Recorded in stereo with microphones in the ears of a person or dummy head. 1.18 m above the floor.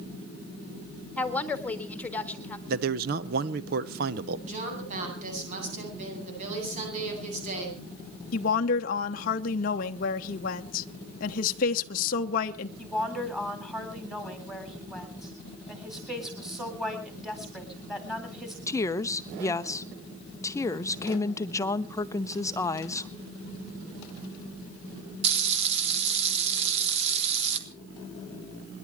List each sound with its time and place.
1.2 s a woman speaking: 10° left (ahead or behind), 1.7 m
2.7 s a man speaking: 50° right (ahead or behind), 0.7 m
4.5 s a woman speaking: 45° right (ahead or behind), 9 m
8.3 s a woman speaking: 45° left (ahead or behind), 0.8 m
12.8 s a woman speaking: centre (ahead or behind), 4 m
18.7 s a woman speaking: 15° left (ahead or behind), 0.6 m
25.2 s frying: 40° right (ahead or behind), 2 m